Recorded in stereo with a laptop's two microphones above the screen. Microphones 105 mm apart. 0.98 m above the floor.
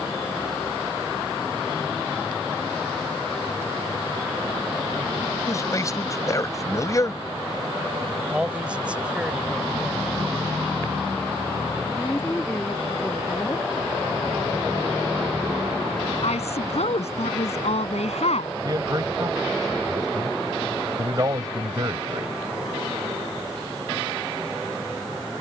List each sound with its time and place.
5.5 s a man speaking: 30° left (ahead or behind)
8.3 s a man speaking: 10° right (ahead or behind)
11.9 s a woman speaking: 20° left (ahead or behind)
16.2 s a woman speaking: 85° left
18.6 s a man speaking: 35° right (ahead or behind)